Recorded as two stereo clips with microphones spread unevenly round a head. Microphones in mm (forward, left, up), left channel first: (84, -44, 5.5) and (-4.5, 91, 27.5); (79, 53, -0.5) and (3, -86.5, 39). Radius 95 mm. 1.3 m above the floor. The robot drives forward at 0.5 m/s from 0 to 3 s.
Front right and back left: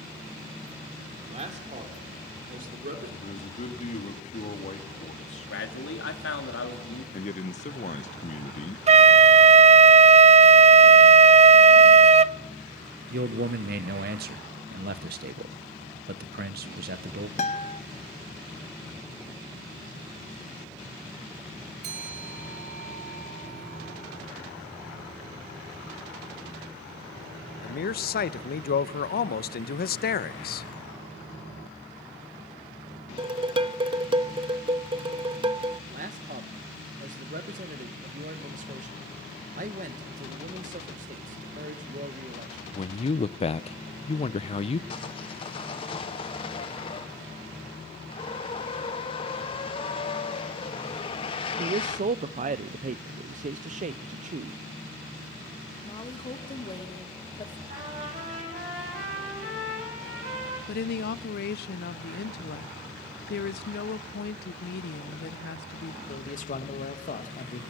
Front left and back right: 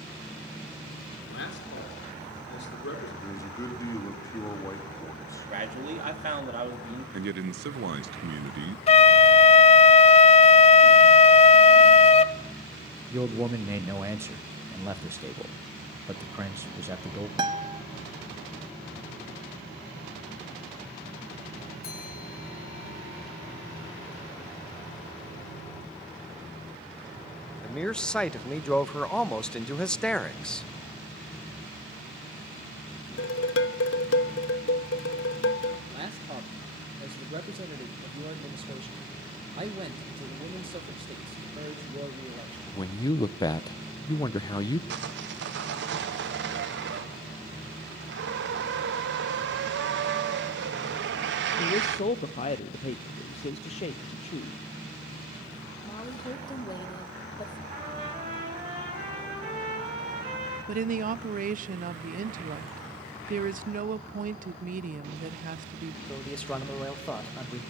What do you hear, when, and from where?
1.3 s a man speaking: 75° left, 3.5 m; by 3.1 s 90° left, 3.5 m
3.2 s a man speaking: 10° right, 1.9 m
5.5 s a man speaking: 75° right, 2.5 m
7.1 s a man speaking: 115° right, 0.5 m
8.9 s a flute: 75° left, 0.5 m
13.1 s a man speaking: 160° left, 0.9 m
17.4 s a guitar: 100° right, 0.7 m
21.8 s a bell: 110° left, 3 m
27.6 s a man speaking: 25° right, 0.8 m
33.2 s dishes clattering: 75° left, 0.8 m
35.9 s a man speaking: 175° left, 1.2 m
42.7 s a man speaking: 5° right, 0.6 m
44.9 s sawing: 110° right, 0.7 m
51.6 s a man speaking: 85° left, 0.5 m
55.8 s a woman speaking: straight ahead, 2 m
57.7 s a trumpet: straight behind, 9.5 m
60.7 s a woman speaking: 75° right, 0.5 m
66.1 s a man speaking: 20° right, 1.8 m